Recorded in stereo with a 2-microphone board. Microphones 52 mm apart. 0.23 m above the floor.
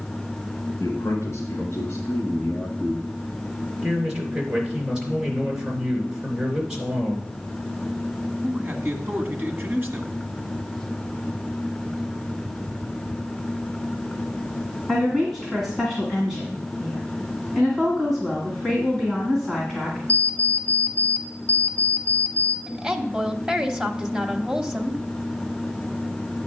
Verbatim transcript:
The apprentice comes to the school and you have to. Dear Mister Pickwick, he must only know it from you, from your lips alone. Who had the authority to introduce them? I've arranged for a special engine here, and if all goes well, the freight will be on the sidetrack. An egg boiled very soft is not unwholesome.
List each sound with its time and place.
0.8 s a man speaking: 50° left (ahead or behind), 2.5 m; by 3.1 s centre (ahead or behind), 2 m
3.8 s a man speaking: 15° right (ahead or behind), 3 m
8.4 s a man speaking: 30° right (ahead or behind), 1.9 m
14.9 s a woman speaking: centre (ahead or behind), 1.8 m
20.1 s an alarm clock: 25° left (ahead or behind), 1.2 m
22.6 s a woman speaking: 15° right (ahead or behind), 0.9 m